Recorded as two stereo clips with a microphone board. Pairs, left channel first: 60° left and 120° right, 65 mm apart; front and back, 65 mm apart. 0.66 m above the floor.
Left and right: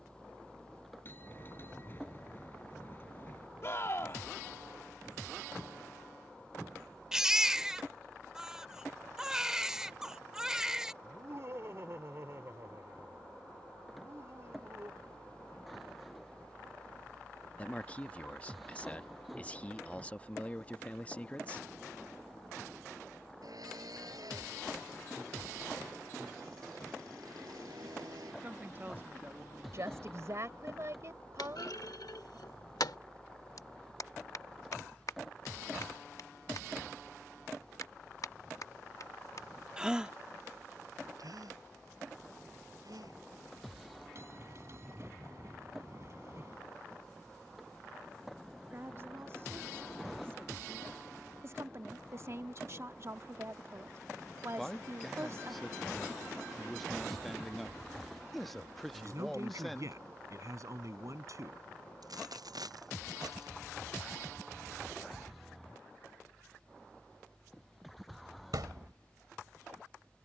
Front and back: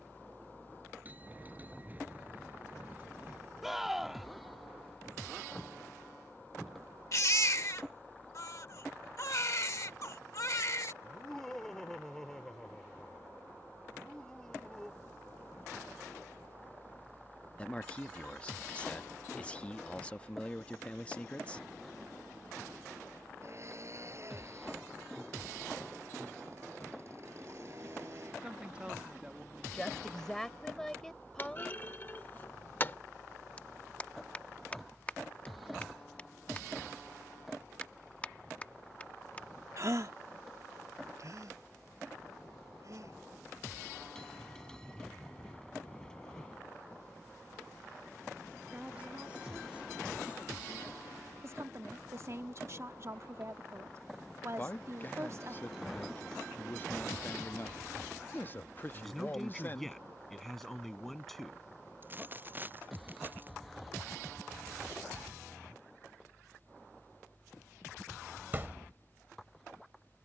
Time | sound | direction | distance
1.1 | a bell | 115° left | ?
3.6 | a scream | 95° left | ?
7.1 | a baby crying | 40° right | ?
11.0 | laughter | 85° right | ?
17.6 | a man speaking | 40° left | ?
23.4 | a drill | 135° right | ?
28.4 | a woman speaking | 130° right | ?
29.7 | a woman speaking | 85° right | ?
31.4 | a clunk | 55° left | ?
33.6 | a clap | 65° left | ?
39.8 | a gasp | 165° left | ?
41.2 | a gasp | 140° right | ?
44.1 | a bell | 80° right | ?
48.7 | a woman speaking | 125° right | ?
51.4 | a woman speaking | 150° right | ?
54.6 | a man speaking | 30° right | ?
58.9 | a man speaking | 85° right | ?
62.0 | a dropped coin | 120° right | ?
68.5 | a thud | 120° right | ?